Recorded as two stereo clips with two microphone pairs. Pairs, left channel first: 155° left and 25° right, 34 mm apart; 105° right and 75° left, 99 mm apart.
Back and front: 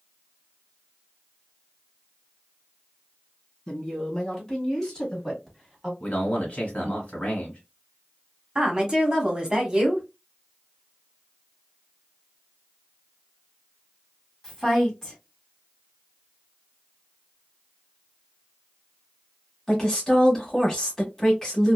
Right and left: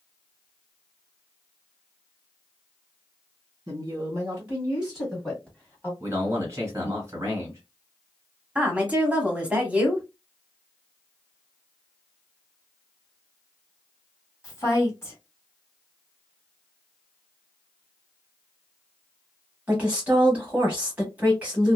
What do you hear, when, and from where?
3.7 s a woman speaking: 105° left, 1.9 m; by 5.9 s 110° right, 1.6 m
6.0 s a man speaking: 125° left, 1.5 m
8.6 s a woman speaking: 20° left, 1.1 m
14.4 s a woman speaking: 140° right, 1.8 m
19.7 s a woman speaking: 115° left, 1.0 m